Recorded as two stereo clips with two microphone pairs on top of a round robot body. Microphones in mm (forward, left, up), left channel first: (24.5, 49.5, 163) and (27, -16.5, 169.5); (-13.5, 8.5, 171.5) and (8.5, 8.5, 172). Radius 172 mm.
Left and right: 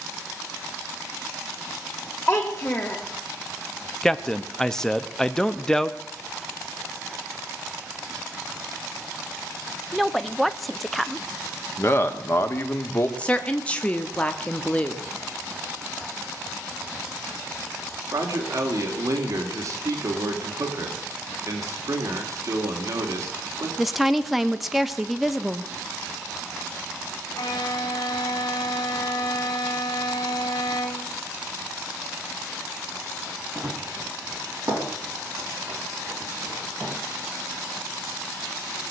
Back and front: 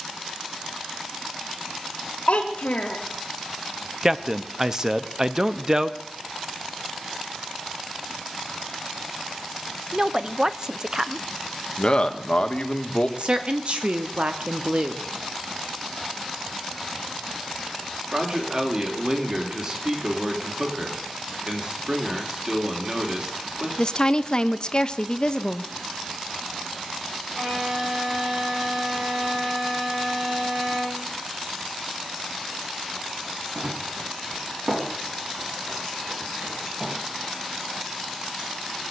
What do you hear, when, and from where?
2.3 s a child speaking: 155° left, 1.3 m
4.0 s a man speaking: 30° left, 0.9 m
9.9 s a woman speaking: 15° left, 0.9 m
11.8 s a man speaking: 135° left, 1.5 m
13.2 s a woman speaking: 30° left, 1.2 m
18.1 s a man speaking: 50° right, 2.5 m
23.8 s a woman speaking: 175° left, 1.0 m
27.3 s a violin: 70° left, 1.9 m
33.5 s running footsteps: 15° right, 3.5 m; by 37.0 s 50° right, 7 m